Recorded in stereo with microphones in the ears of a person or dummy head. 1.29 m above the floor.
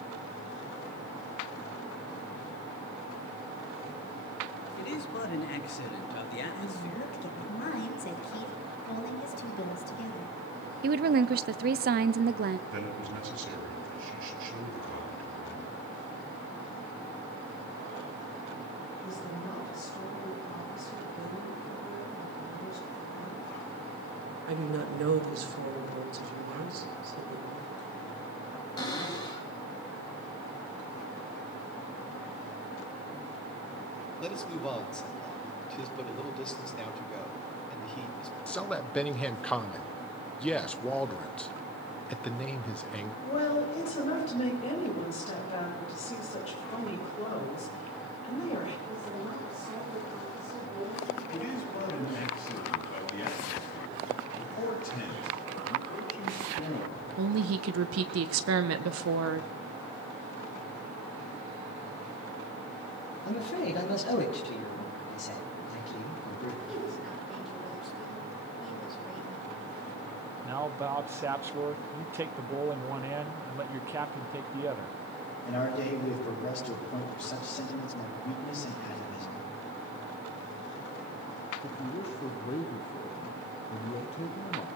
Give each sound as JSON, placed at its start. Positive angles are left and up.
{"t": 4.8, "sound": "a man speaking", "side_deg": 55, "distance_m": 1.2}
{"t": 6.5, "sound": "a woman speaking", "side_deg": 55, "distance_m": 1.8}
{"t": 10.8, "sound": "a woman speaking", "side_deg": -55, "distance_m": 0.6}
{"t": 12.7, "sound": "a man speaking", "side_deg": -80, "distance_m": 4.5}
{"t": 19.0, "sound": "a woman speaking", "side_deg": 20, "distance_m": 9.5}
{"t": 24.5, "sound": "a woman speaking", "side_deg": -85, "distance_m": 2.0}
{"t": 28.8, "sound": "a cupboard door", "side_deg": 25, "distance_m": 3.0}
{"t": 34.2, "sound": "a man speaking", "side_deg": 0, "distance_m": 2.0}
{"t": 38.5, "sound": "a man speaking", "side_deg": 5, "distance_m": 0.5}
{"t": 43.2, "sound": "a woman speaking", "side_deg": 35, "distance_m": 4.5}
{"t": 48.9, "sound": "a woman speaking", "side_deg": -5, "distance_m": 7.5}
{"t": 51.3, "sound": "a man speaking", "side_deg": 55, "distance_m": 6.0}
{"t": 57.2, "sound": "a woman speaking", "side_deg": -85, "distance_m": 0.8}
{"t": 63.2, "sound": "a man speaking", "side_deg": 65, "distance_m": 2.5}
{"t": 66.7, "sound": "a woman speaking", "side_deg": -5, "distance_m": 4.5}
{"t": 70.4, "sound": "a man speaking", "side_deg": -15, "distance_m": 0.7}
{"t": 75.5, "sound": "a man speaking", "side_deg": 40, "distance_m": 3.0}
{"t": 81.6, "sound": "a man speaking", "side_deg": 30, "distance_m": 1.0}